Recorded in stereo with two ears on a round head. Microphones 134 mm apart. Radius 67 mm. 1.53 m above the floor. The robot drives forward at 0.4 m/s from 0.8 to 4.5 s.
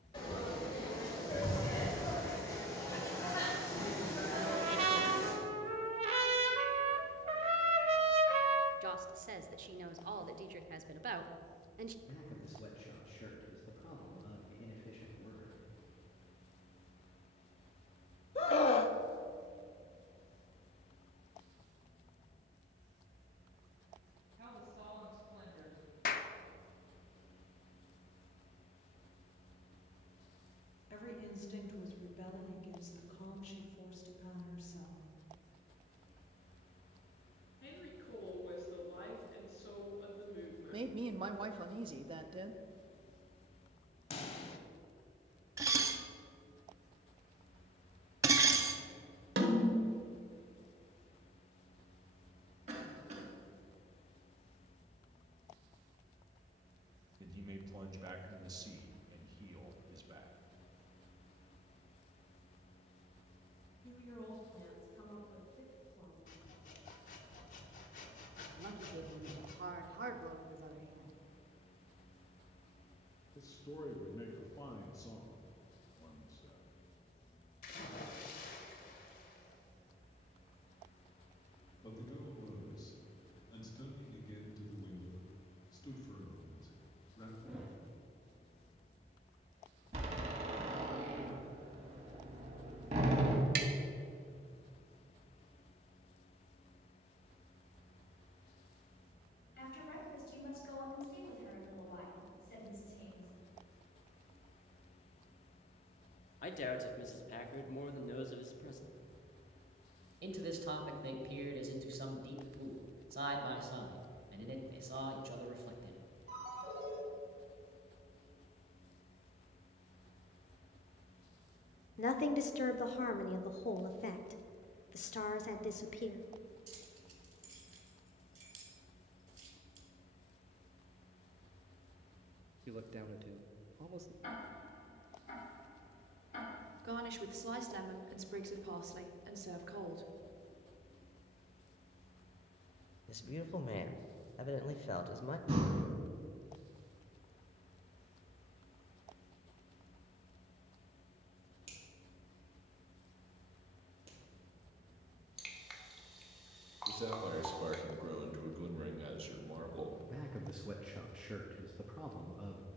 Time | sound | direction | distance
0.1 | frying | 35° left (ahead or behind) | 1.8 m
4.3 | a trumpet | 40° right (ahead or behind) | 0.7 m
8.8 | a woman speaking | 60° right (ahead or behind) | 0.6 m
12.1 | a man speaking | 45° left (ahead or behind) | 1.0 m
18.4 | a scream | 45° left (ahead or behind) | 0.6 m
24.4 | a woman speaking | 80° right | 2.0 m
26.1 | a clap | 65° left (ahead or behind) | 0.5 m
30.9 | a woman speaking | 55° left (ahead or behind) | 1.7 m
37.6 | a woman speaking | 80° left | 2.5 m
40.7 | a woman speaking | 35° right (ahead or behind) | 0.6 m
44.1 | a pop | 40° left (ahead or behind) | 0.6 m
45.6 | dishes clattering | 20° right (ahead or behind) | 0.5 m
49.4 | a snare drum | 80° right | 1.2 m
52.7 | a cough | 50° right (ahead or behind) | 2.5 m
57.2 | a man speaking | 25° right (ahead or behind) | 1.0 m
63.8 | a woman speaking | 20° left (ahead or behind) | 2.5 m
66.3 | sawing | 60° left (ahead or behind) | 1.0 m
68.6 | a woman speaking | 70° right (ahead or behind) | 0.7 m
73.3 | a man speaking | 25° left (ahead or behind) | 0.8 m
77.6 | a splash | 65° left (ahead or behind) | 1.1 m
81.8 | a man speaking | 30° left (ahead or behind) | 2 m
87.4 | a thud | 5° right (ahead or behind) | 2 m
89.9 | a door slam | 45° right (ahead or behind) | 1.2 m
93.5 | tapping | 70° right (ahead or behind) | 0.9 m
99.6 | a woman speaking | 75° left (ahead or behind) | 4 m
106.4 | a man speaking | 55° left (ahead or behind) | 0.9 m
110.2 | a man speaking | 75° right (ahead or behind) | 1.3 m
116.3 | a ringtone | 70° right (ahead or behind) | 3 m
122.0 | a woman speaking | 50° left (ahead or behind) | 0.6 m
126.7 | keys jangling | 55° right (ahead or behind) | 1.5 m
132.7 | a man speaking | 45° right (ahead or behind) | 0.5 m
134.2 | ticking | 55° left (ahead or behind) | 2 m
136.8 | a woman speaking | 80° right | 0.8 m
143.1 | a man speaking | 40° left (ahead or behind) | 0.5 m
145.5 | breathing | 40° right (ahead or behind) | 0.8 m
151.7 | a finger snap | 45° right (ahead or behind) | 2.5 m
155.4 | dripping | 5° right (ahead or behind) | 1.0 m
156.9 | a man speaking | 40° right (ahead or behind) | 1.1 m
160.1 | a man speaking | 5° right (ahead or behind) | 0.7 m